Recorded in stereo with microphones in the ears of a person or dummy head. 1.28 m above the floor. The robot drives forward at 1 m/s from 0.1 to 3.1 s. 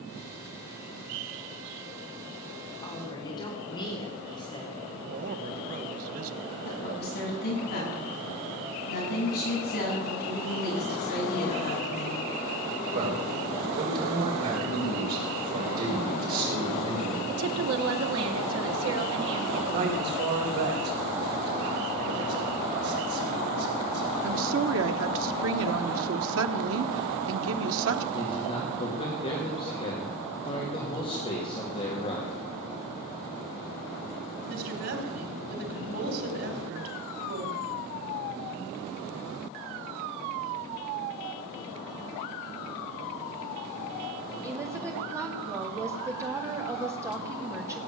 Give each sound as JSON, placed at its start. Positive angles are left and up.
{"t": 2.8, "sound": "a woman speaking", "side_deg": 20, "distance_m": 3.5}
{"t": 5.0, "sound": "a man speaking", "side_deg": -50, "distance_m": 1.4}
{"t": 6.6, "sound": "a woman speaking", "side_deg": 50, "distance_m": 9.0}
{"t": 12.9, "sound": "a man speaking", "side_deg": -45, "distance_m": 7.0}
{"t": 17.3, "sound": "a woman speaking", "side_deg": -75, "distance_m": 2.5}
{"t": 19.7, "sound": "a man speaking", "side_deg": -55, "distance_m": 5.0}
{"t": 24.2, "sound": "a woman speaking", "side_deg": -75, "distance_m": 1.3}
{"t": 28.1, "sound": "a man speaking", "side_deg": 30, "distance_m": 2.5}
{"t": 34.5, "sound": "a woman speaking", "side_deg": -85, "distance_m": 4.0}
{"t": 44.4, "sound": "a woman speaking", "side_deg": -10, "distance_m": 2.0}